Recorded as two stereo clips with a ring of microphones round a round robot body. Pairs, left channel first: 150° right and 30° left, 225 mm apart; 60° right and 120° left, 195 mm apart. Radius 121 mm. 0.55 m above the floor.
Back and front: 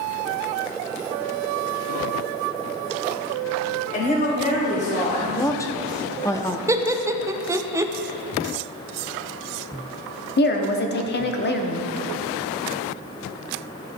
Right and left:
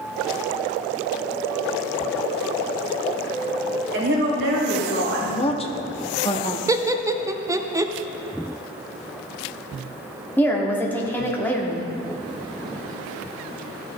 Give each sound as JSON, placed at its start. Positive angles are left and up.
{"t": 3.9, "sound": "a woman speaking", "azimuth_deg": 155, "distance_m": 2.5}
{"t": 5.4, "sound": "a woman speaking", "azimuth_deg": -85, "distance_m": 0.7}
{"t": 6.7, "sound": "laughter", "azimuth_deg": 80, "distance_m": 0.6}
{"t": 10.4, "sound": "a woman speaking", "azimuth_deg": -140, "distance_m": 0.9}